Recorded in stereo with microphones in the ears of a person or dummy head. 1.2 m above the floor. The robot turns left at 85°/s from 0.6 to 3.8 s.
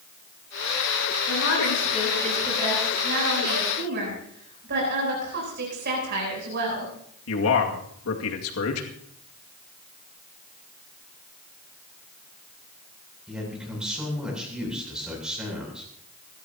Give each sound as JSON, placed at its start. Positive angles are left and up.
{"t": 1.3, "sound": "a woman speaking", "azimuth_deg": 90, "distance_m": 9.0}
{"t": 7.3, "sound": "a man speaking", "side_deg": 75, "distance_m": 2.5}
{"t": 13.3, "sound": "a man speaking", "side_deg": -5, "distance_m": 8.0}